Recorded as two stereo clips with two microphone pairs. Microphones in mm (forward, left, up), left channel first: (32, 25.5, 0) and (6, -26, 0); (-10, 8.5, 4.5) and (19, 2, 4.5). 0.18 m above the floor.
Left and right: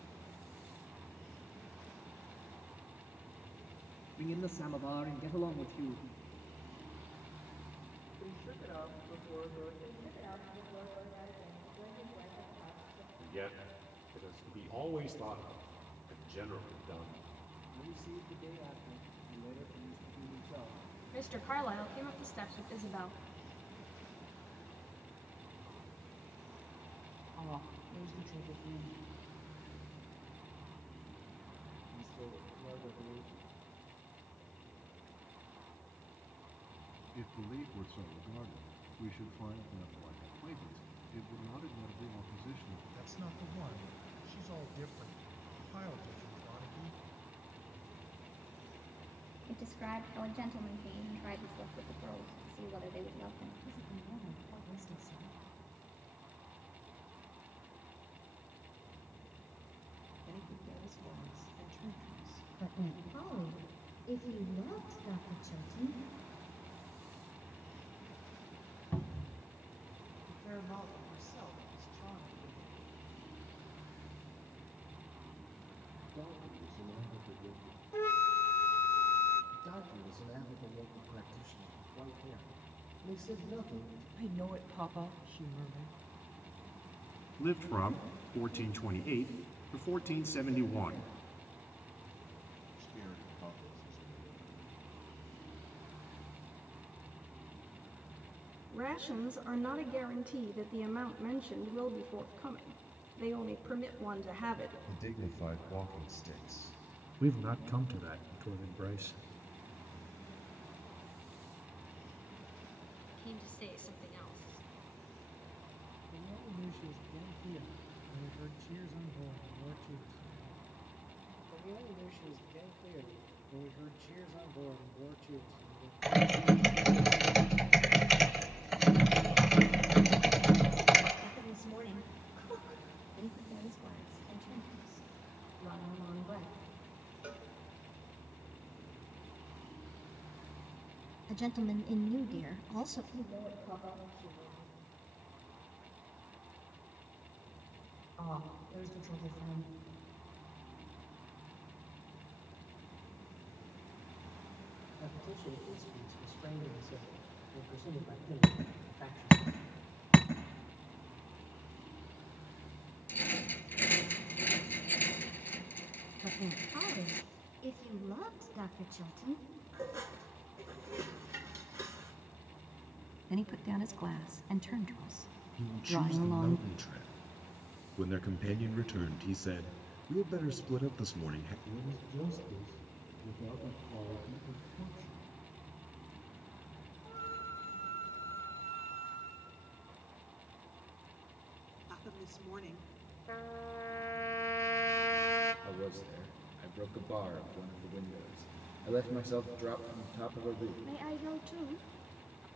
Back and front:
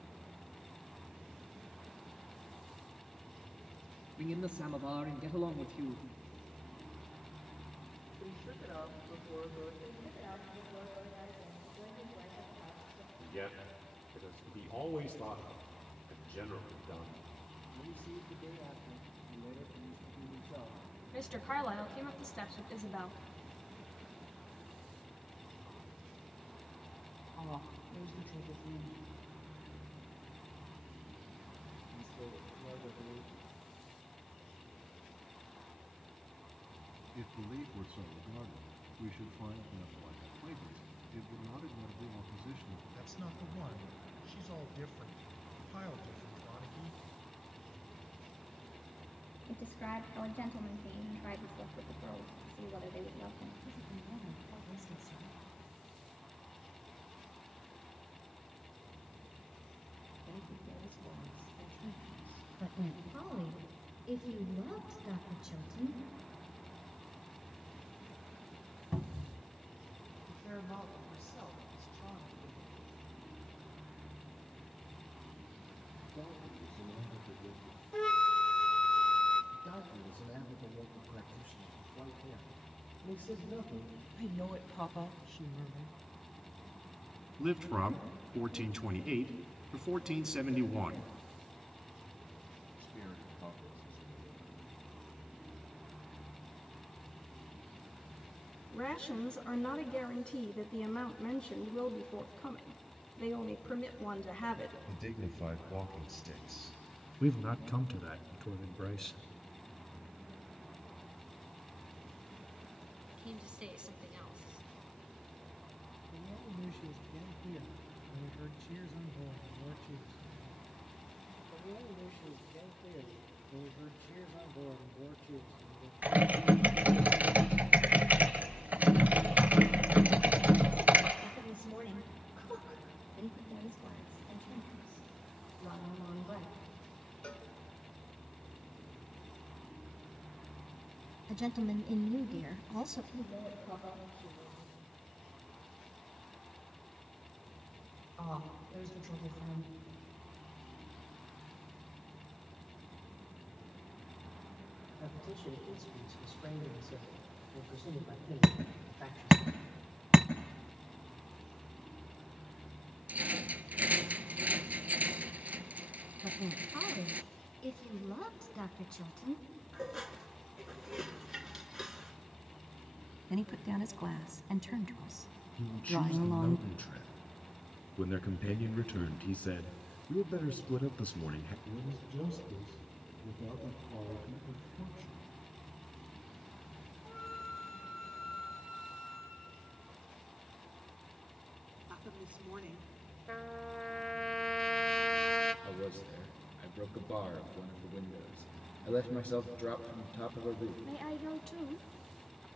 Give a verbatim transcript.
Bring in the samovar and get along with you. Please shook it out before going. Please shook it out before going out again to join his wife at the house. And yet, it is to be always thought of, and generally done. I received the day after a letter from Mister Hume himself. Mister Carlyle came up the steps with Isabel. Ah, there's the trouble for you. Mister Margaret. If belief were so regarded, we should find that, like acquaintance, it would not admit of the opposition. That's not the one. She's all different. A pile different, Carnegie. It described how a gentleman came and tried his luck with the girls to see whether they would love him. What is it, sir? Anything there is wise and treacherous. But Aunt Polly, if you loved Doctor Chilton... Fair Malcolm herself is charming. Dalton is an avid local. Dalton is an avid local practitioner, right here. And he said nothing. I know it, Papa, she murmured. Lived from fourteen twenty-eight to fourteen seventy-one. Spirit of puppets. Rations are not a guarantee that the amount mentioned will be forthcoming. They only permit one to have it. The dignified walking sticks. We've not come to that, retorted Bryce. Came to say something else. The revolution began here, and we heard cheers on board the war cheers. The revolution began clearly, and we heard cheers on board and war cheers. This morning, cook beneath the fairies' glass and trenches, drawing a long breath. A gentleman in New Deer also. Ah, there's the trouble for him. A petition of his piece was framed and said, and presented by Penny, faction. But Aunt Polly, if you loved Doctor Chilton... Then he put down his glass and turned to us. He will choose the mountain trail. When their companion returned, he said, "We had better split up this morning." There was justice without equality of fortune. Happened this morning. I was there. I broke a bar of one of the windows. I let myself drop from the top of a roof. May I go too?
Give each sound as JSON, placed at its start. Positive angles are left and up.
{"t": 4.2, "sound": "a man speaking", "azimuth_deg": 50, "distance_m": 1.3}
{"t": 8.2, "sound": "a woman speaking", "azimuth_deg": 100, "distance_m": 6.0}
{"t": 9.8, "sound": "a woman speaking", "azimuth_deg": 105, "distance_m": 8.5}
{"t": 13.2, "sound": "a man speaking", "azimuth_deg": 175, "distance_m": 6.0}
{"t": 17.7, "sound": "a man speaking", "azimuth_deg": 180, "distance_m": 7.0}
{"t": 21.1, "sound": "a woman speaking", "azimuth_deg": 115, "distance_m": 1.8}
{"t": 27.4, "sound": "a woman speaking", "azimuth_deg": 175, "distance_m": 4.0}
{"t": 31.9, "sound": "a man speaking", "azimuth_deg": 160, "distance_m": 9.0}
{"t": 37.1, "sound": "a man speaking", "azimuth_deg": 10, "distance_m": 1.3}
{"t": 42.9, "sound": "a man speaking", "azimuth_deg": -120, "distance_m": 2.5}
{"t": 49.5, "sound": "a woman speaking", "azimuth_deg": 170, "distance_m": 4.0}
{"t": 53.6, "sound": "a woman speaking", "azimuth_deg": 85, "distance_m": 4.0}
{"t": 60.3, "sound": "a woman speaking", "azimuth_deg": 155, "distance_m": 4.5}
{"t": 62.6, "sound": "a woman speaking", "azimuth_deg": 70, "distance_m": 2.5}
{"t": 68.9, "sound": "a cupboard door", "azimuth_deg": 60, "distance_m": 0.9}
{"t": 70.3, "sound": "a woman speaking", "azimuth_deg": 130, "distance_m": 8.0}
{"t": 76.0, "sound": "a man speaking", "azimuth_deg": -160, "distance_m": 4.5}
{"t": 77.9, "sound": "a flute", "azimuth_deg": 100, "distance_m": 0.6}
{"t": 79.5, "sound": "a man speaking", "azimuth_deg": 140, "distance_m": 8.0}
{"t": 84.2, "sound": "a woman speaking", "azimuth_deg": -135, "distance_m": 1.1}
{"t": 87.4, "sound": "a man speaking", "azimuth_deg": 50, "distance_m": 1.4}
{"t": 92.7, "sound": "a man speaking", "azimuth_deg": 135, "distance_m": 3.5}
{"t": 98.7, "sound": "a woman speaking", "azimuth_deg": -170, "distance_m": 1.3}
{"t": 104.9, "sound": "a man speaking", "azimuth_deg": 85, "distance_m": 4.0}
{"t": 107.2, "sound": "a man speaking", "azimuth_deg": -120, "distance_m": 1.4}
{"t": 113.2, "sound": "a woman speaking", "azimuth_deg": 10, "distance_m": 1.7}
{"t": 116.1, "sound": "a man speaking", "azimuth_deg": -115, "distance_m": 2.5}
{"t": 121.5, "sound": "a man speaking", "azimuth_deg": 150, "distance_m": 3.5}
{"t": 126.0, "sound": "typing on a keyboard", "azimuth_deg": -30, "distance_m": 1.6}
{"t": 131.2, "sound": "a woman speaking", "azimuth_deg": 135, "distance_m": 5.0}
{"t": 133.2, "sound": "a woman speaking", "azimuth_deg": 170, "distance_m": 7.5}
{"t": 137.2, "sound": "a cowbell", "azimuth_deg": -175, "distance_m": 1.0}
{"t": 141.3, "sound": "a woman speaking", "azimuth_deg": -40, "distance_m": 1.1}
{"t": 143.1, "sound": "a woman speaking", "azimuth_deg": -160, "distance_m": 8.5}
{"t": 148.2, "sound": "a woman speaking", "azimuth_deg": 100, "distance_m": 8.5}
{"t": 155.0, "sound": "a man speaking", "azimuth_deg": 110, "distance_m": 8.0}
{"t": 158.4, "sound": "hammering", "azimuth_deg": 25, "distance_m": 0.8}
{"t": 163.1, "sound": "a rattle", "azimuth_deg": 10, "distance_m": 0.5}
{"t": 166.2, "sound": "a woman speaking", "azimuth_deg": -145, "distance_m": 2.5}
{"t": 169.7, "sound": "dishes clattering", "azimuth_deg": -90, "distance_m": 1.8}
{"t": 173.3, "sound": "a woman speaking", "azimuth_deg": -80, "distance_m": 1.1}
{"t": 175.6, "sound": "a man speaking", "azimuth_deg": 160, "distance_m": 1.7}
{"t": 181.7, "sound": "a man speaking", "azimuth_deg": 90, "distance_m": 5.5}
{"t": 187.0, "sound": "a flute", "azimuth_deg": 95, "distance_m": 8.0}
{"t": 191.9, "sound": "a woman speaking", "azimuth_deg": -25, "distance_m": 1.4}
{"t": 193.3, "sound": "a trumpet", "azimuth_deg": 95, "distance_m": 1.0}
{"t": 195.6, "sound": "a man speaking", "azimuth_deg": -165, "distance_m": 3.0}
{"t": 200.8, "sound": "a woman speaking", "azimuth_deg": -145, "distance_m": 1.0}